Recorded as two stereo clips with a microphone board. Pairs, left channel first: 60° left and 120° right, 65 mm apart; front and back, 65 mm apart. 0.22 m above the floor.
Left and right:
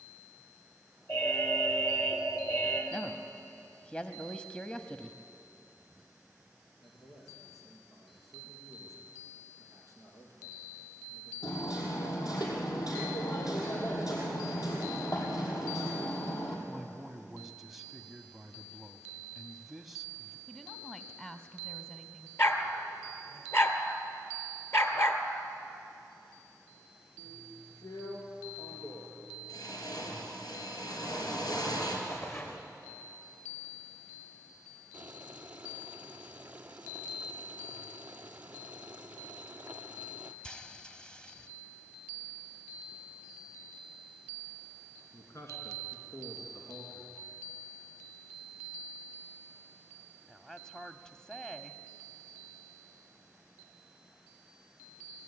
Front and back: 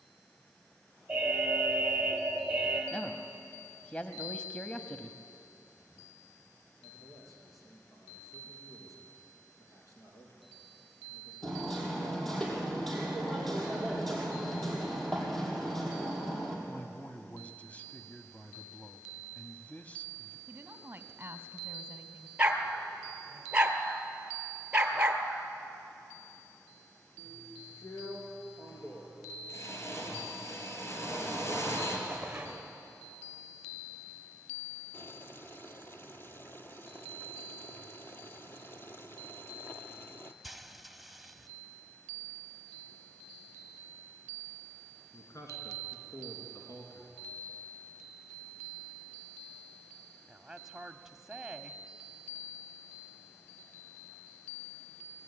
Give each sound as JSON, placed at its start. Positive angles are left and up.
{"t": 1.1, "sound": "an alarm", "azimuth_deg": 105, "distance_m": 4.0}
{"t": 2.9, "sound": "a man speaking", "azimuth_deg": 20, "distance_m": 1.0}
{"t": 6.8, "sound": "a man speaking", "azimuth_deg": 30, "distance_m": 6.5}
{"t": 11.4, "sound": "hammering", "azimuth_deg": 85, "distance_m": 6.0}
{"t": 16.7, "sound": "a man speaking", "azimuth_deg": -35, "distance_m": 1.1}
{"t": 20.5, "sound": "a woman speaking", "azimuth_deg": 140, "distance_m": 1.4}
{"t": 22.4, "sound": "a dog barking", "azimuth_deg": 110, "distance_m": 2.0}
{"t": 27.2, "sound": "a drill", "azimuth_deg": 45, "distance_m": 5.0}
{"t": 32.1, "sound": "tearing paper", "azimuth_deg": 105, "distance_m": 5.5}
{"t": 34.9, "sound": "boiling", "azimuth_deg": -55, "distance_m": 1.0}
{"t": 40.4, "sound": "frying", "azimuth_deg": 95, "distance_m": 0.7}
{"t": 45.1, "sound": "a man speaking", "azimuth_deg": 30, "distance_m": 3.0}
{"t": 50.3, "sound": "a woman speaking", "azimuth_deg": 120, "distance_m": 0.9}